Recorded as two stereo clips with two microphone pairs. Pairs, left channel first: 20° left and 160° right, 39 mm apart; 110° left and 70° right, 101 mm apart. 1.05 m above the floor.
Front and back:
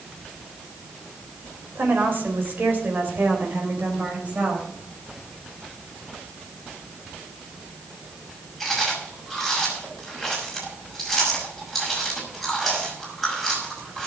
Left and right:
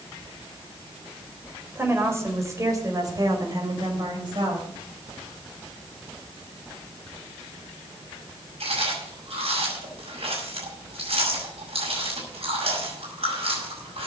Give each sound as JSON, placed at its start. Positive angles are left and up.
{"t": 1.8, "sound": "a woman speaking", "azimuth_deg": -135, "distance_m": 4.0}
{"t": 8.6, "sound": "chewing", "azimuth_deg": -70, "distance_m": 6.0}